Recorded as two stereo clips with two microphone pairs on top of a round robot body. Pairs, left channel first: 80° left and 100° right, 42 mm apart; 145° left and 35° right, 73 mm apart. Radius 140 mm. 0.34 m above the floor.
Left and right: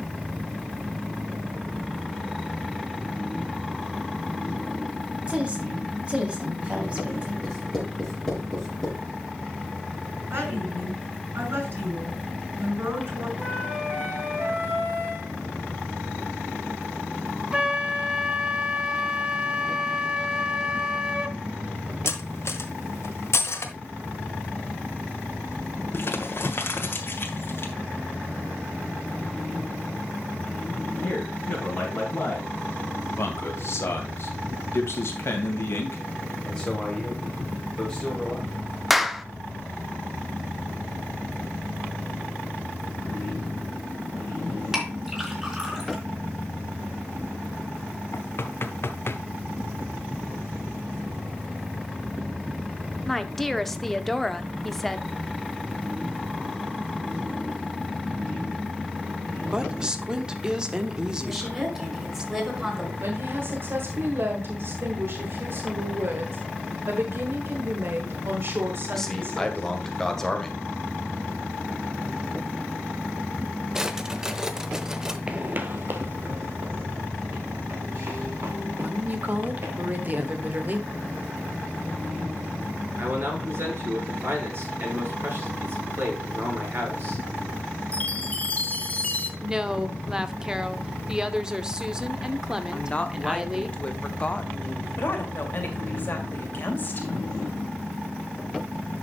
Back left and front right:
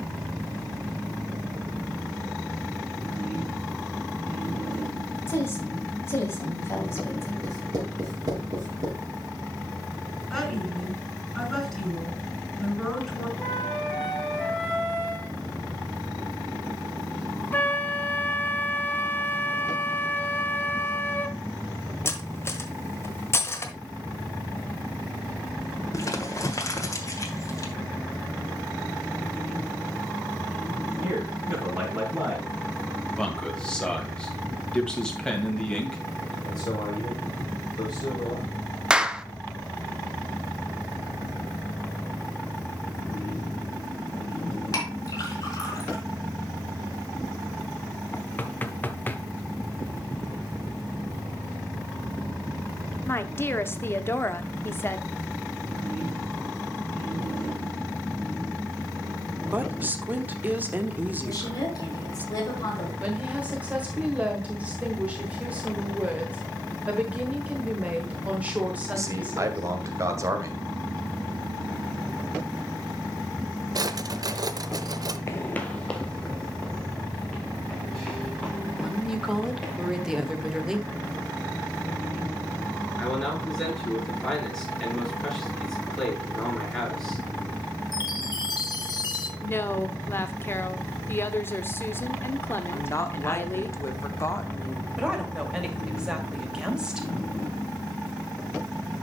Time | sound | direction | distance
5.3 | a woman speaking | 160° right | 3.5 m
7.4 | writing | 5° right | 3.5 m
10.3 | a woman speaking | 130° right | 7 m
13.4 | a flute | 145° right | 6 m
17.5 | a flute | 155° right | 1.1 m
22.1 | cutlery clinking | 90° left | 1.4 m
25.9 | crumpling | 105° left | 1.8 m
31.0 | a man speaking | 30° left | 3.5 m
33.2 | a man speaking | 60° left | 2.5 m
36.5 | a man speaking | 160° left | 1.9 m
38.9 | a clap | 35° right | 1.0 m
44.7 | a clink | 175° right | 4.5 m
48.1 | knocking | 80° left | 1.1 m
53.1 | a woman speaking | 170° left | 1.1 m
59.5 | a woman speaking | 55° right | 1.3 m
61.2 | a woman speaking | straight behind | 5 m
63.0 | a woman speaking | 100° right | 1.6 m
68.9 | a man speaking | straight ahead | 1.8 m
73.8 | a drawer | 25° right | 0.8 m
75.3 | footsteps | 170° right | 0.5 m
78.8 | a woman speaking | 105° right | 1.9 m
83.0 | a man speaking | 135° right | 6.5 m
87.9 | a chime | 135° left | 1.9 m
89.4 | a woman speaking | 165° right | 1.2 m
92.7 | a woman speaking | 130° left | 1.4 m
95.0 | a woman speaking | 35° left | 2.5 m